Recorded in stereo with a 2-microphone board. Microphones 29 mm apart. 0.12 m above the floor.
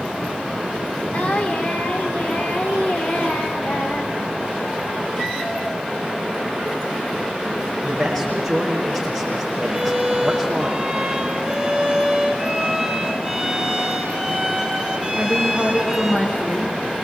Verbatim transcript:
That's what joining ecstasies is. What's wrong? I've been calling for my food.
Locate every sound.
1.1 s singing: 50° left (ahead or behind), 4.5 m
7.8 s a man speaking: 10° left (ahead or behind), 5.5 m
9.7 s a violin: 10° right (ahead or behind), 4 m
15.2 s a woman speaking: 50° left (ahead or behind), 9.5 m